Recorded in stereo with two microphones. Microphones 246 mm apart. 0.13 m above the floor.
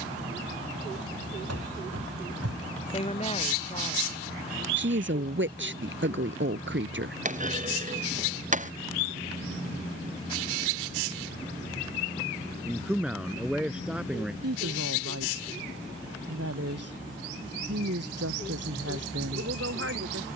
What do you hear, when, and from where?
1.5 s running footsteps: 85° right; by 2.6 s 80° right
2.9 s a woman speaking: 25° left (ahead or behind)
4.8 s a woman speaking: 50° right (ahead or behind)
7.2 s a clunk: 30° right (ahead or behind)
12.7 s a man speaking: 5° right (ahead or behind)
14.4 s a woman speaking: 75° right (ahead or behind)
19.4 s a woman speaking: 65° right (ahead or behind)